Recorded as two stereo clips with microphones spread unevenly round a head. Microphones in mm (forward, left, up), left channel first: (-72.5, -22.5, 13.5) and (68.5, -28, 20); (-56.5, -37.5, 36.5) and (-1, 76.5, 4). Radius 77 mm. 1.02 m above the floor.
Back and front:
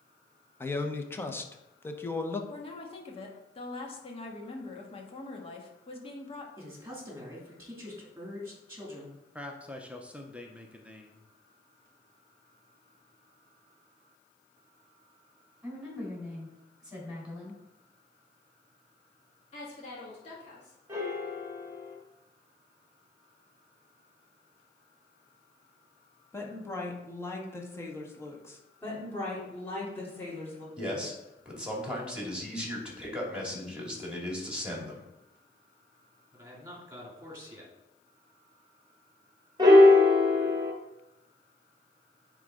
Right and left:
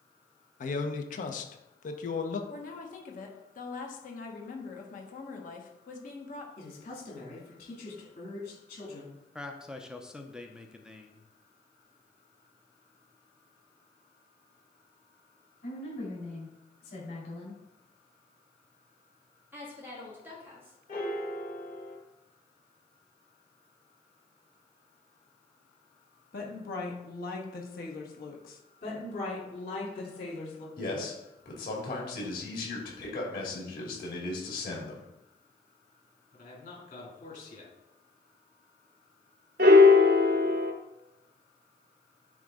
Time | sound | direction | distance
0.6 | a man speaking | 115° right | 1.0 m
2.5 | a woman speaking | 135° right | 1.5 m
6.6 | a man speaking | 75° right | 2.5 m
9.3 | a man speaking | 70° left | 0.7 m
15.6 | a woman speaking | 85° right | 4 m
19.5 | a woman speaking | 135° left | 2 m
20.9 | a piano | 75° right | 1.3 m
26.3 | a woman speaking | 110° right | 1.7 m
28.8 | a woman speaking | 110° right | 3.5 m
30.8 | a man speaking | 85° right | 2.5 m
36.3 | a man speaking | 75° right | 3 m
39.6 | a piano | 60° left | 0.9 m